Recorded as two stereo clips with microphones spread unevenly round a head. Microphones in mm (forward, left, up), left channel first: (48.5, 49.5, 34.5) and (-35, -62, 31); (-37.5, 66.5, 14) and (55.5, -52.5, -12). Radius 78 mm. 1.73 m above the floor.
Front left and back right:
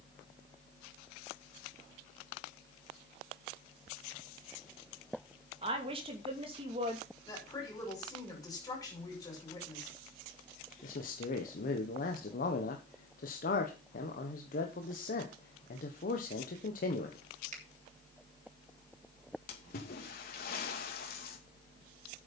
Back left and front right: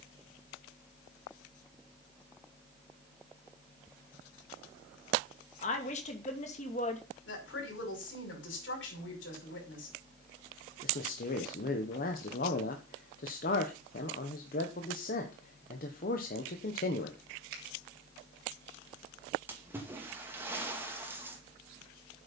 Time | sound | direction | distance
5.6 | a woman speaking | 175° left | 2.5 m
7.3 | a woman speaking | 120° left | 5.5 m
10.8 | a man speaking | 90° left | 1.5 m
17.5 | a finger snap | 90° right | 3.5 m
19.5 | a splash | 25° left | 2.5 m